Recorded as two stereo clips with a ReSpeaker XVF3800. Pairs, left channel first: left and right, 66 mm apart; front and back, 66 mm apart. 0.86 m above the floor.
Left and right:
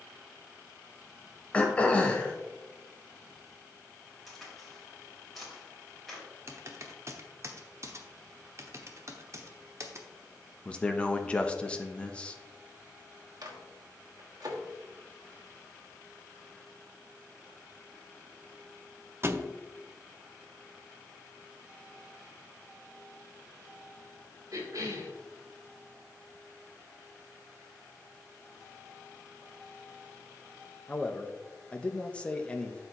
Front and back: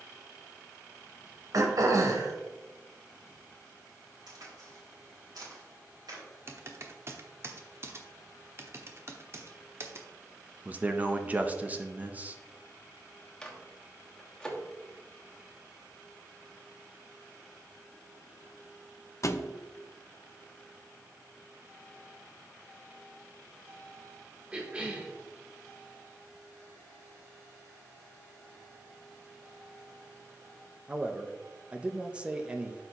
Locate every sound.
1.5 s throat clearing: 160° left, 1.1 m
4.3 s a crack: straight behind, 3 m
6.5 s typing on a keyboard: 135° right, 1.0 m
10.7 s a man speaking: 140° left, 0.7 m
13.4 s a microwave: 80° right, 1.3 m
19.2 s a thud: 40° right, 0.6 m
24.5 s a cough: 110° right, 2 m
30.9 s a man speaking: 130° left, 0.7 m